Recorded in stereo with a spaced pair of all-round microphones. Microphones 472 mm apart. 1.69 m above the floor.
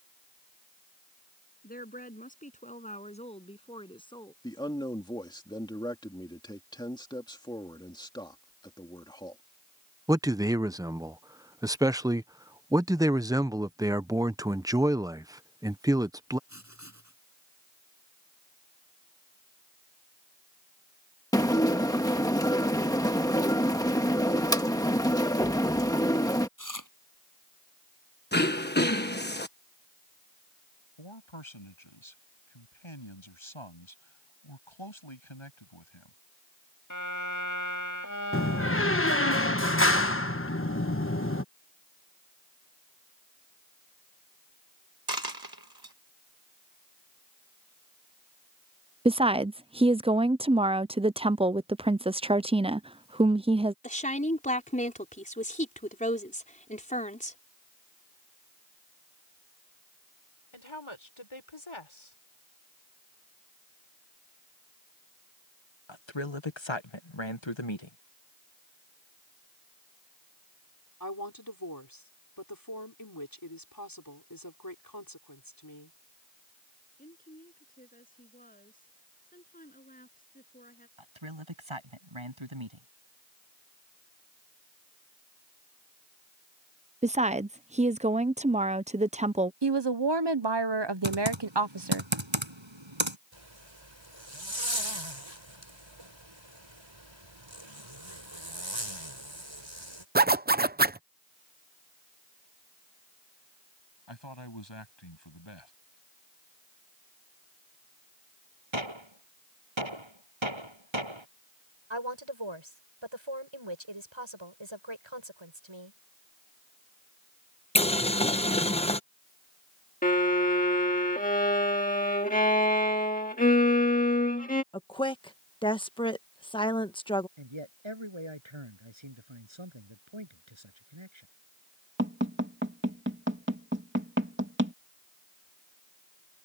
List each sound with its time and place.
1.6 s a woman speaking: 20° left (ahead or behind); by 4.3 s 10° left (ahead or behind)
4.4 s a man speaking: 10° left (ahead or behind)
10.1 s a man speaking: 10° right (ahead or behind)
16.5 s writing: 35° right (ahead or behind)
21.3 s dishes clattering: 10° left (ahead or behind)
26.6 s chewing: 40° left (ahead or behind)
28.3 s throat clearing: 20° left (ahead or behind)
31.0 s a man speaking: 85° left
36.9 s a violin: 40° left (ahead or behind)
38.3 s a door slam: 25° left (ahead or behind)
45.1 s a dropped coin: 55° right (ahead or behind)
49.0 s a woman speaking: 15° right (ahead or behind)
53.8 s a woman speaking: 15° left (ahead or behind)
60.5 s a woman speaking: 85° left
65.9 s a man speaking: 70° left (ahead or behind)
71.0 s a woman speaking: 45° left (ahead or behind)
77.0 s a woman speaking: 15° left (ahead or behind)
81.0 s a man speaking: 90° right
87.0 s a woman speaking: 15° right (ahead or behind)
89.6 s a woman speaking: 60° right (ahead or behind)
91.0 s typing on a keyboard: 75° right (ahead or behind)
93.3 s a zipper: 70° right (ahead or behind)
100.2 s a zipper: 20° right (ahead or behind)
104.1 s a man speaking: 65° left (ahead or behind)
108.7 s a gunshot: 80° right
111.9 s a woman speaking: 75° right (ahead or behind)
117.8 s boiling: 15° left (ahead or behind)
120.0 s a violin: 20° left (ahead or behind)
124.7 s a woman speaking: 10° left (ahead or behind)
127.4 s a man speaking: 80° right
132.0 s tapping: 25° right (ahead or behind)